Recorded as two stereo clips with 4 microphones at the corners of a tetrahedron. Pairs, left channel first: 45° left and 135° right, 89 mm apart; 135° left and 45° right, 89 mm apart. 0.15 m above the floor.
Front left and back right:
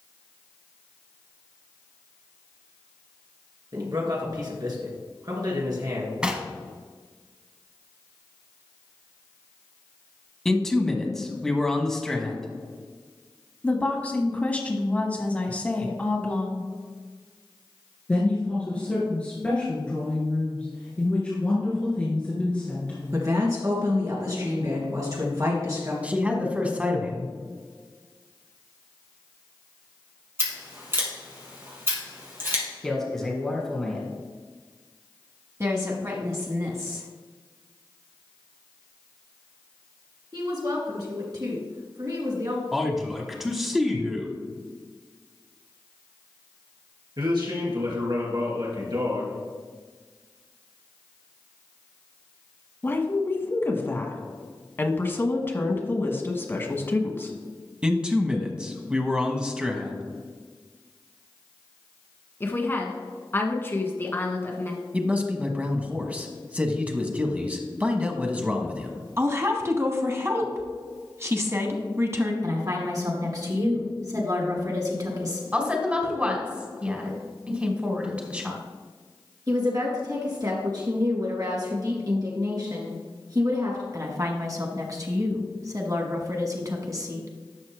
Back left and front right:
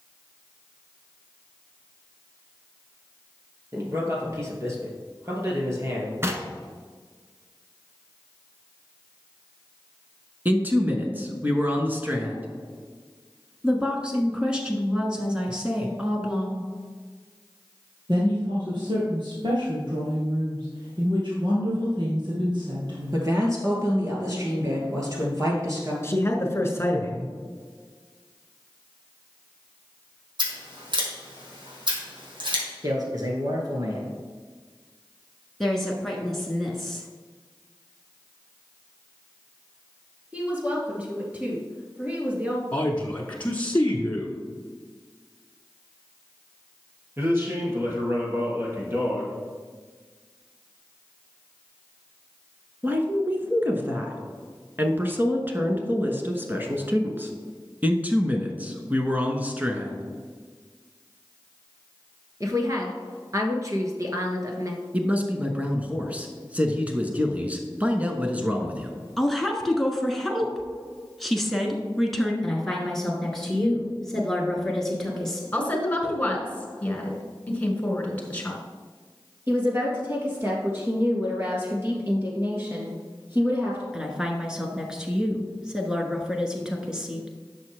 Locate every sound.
3.7 s a man speaking: 100° right, 2.5 m
6.2 s knocking: 65° right, 0.9 m
10.4 s a man speaking: 35° right, 1.2 m
13.6 s a woman speaking: 10° left, 1.4 m
18.1 s a woman speaking: 30° right, 2.5 m
23.1 s a woman speaking: 90° right, 3 m
26.0 s a man speaking: 165° left, 1.2 m
30.4 s scissors: 70° right, 3 m
32.8 s a man speaking: 40° right, 1.9 m
35.6 s a woman speaking: 140° right, 1.2 m
40.3 s a woman speaking: 115° right, 2.5 m
42.7 s a man speaking: 150° left, 1.0 m
47.2 s a man speaking: 105° right, 3 m
52.8 s a woman speaking: straight ahead, 1.2 m
57.8 s a man speaking: 75° right, 1.1 m
62.4 s a woman speaking: 10° right, 1.5 m
64.9 s a man speaking: 90° right, 1.1 m
69.2 s a woman speaking: 140° right, 1.2 m
72.4 s a woman speaking: 145° right, 2 m
75.5 s a woman speaking: 175° left, 1.7 m
79.5 s a woman speaking: 100° right, 3 m
83.9 s a woman speaking: 125° right, 1.3 m